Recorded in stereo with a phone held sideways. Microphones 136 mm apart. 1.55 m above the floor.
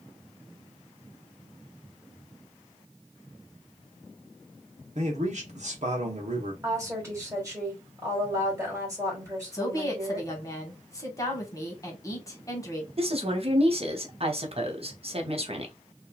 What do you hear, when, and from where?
5.0 s a man speaking: 60° right (ahead or behind), 1.0 m
6.6 s a woman speaking: 20° right (ahead or behind), 1.7 m
9.5 s a woman speaking: 25° left (ahead or behind), 1.2 m
13.0 s a woman speaking: 50° right (ahead or behind), 0.8 m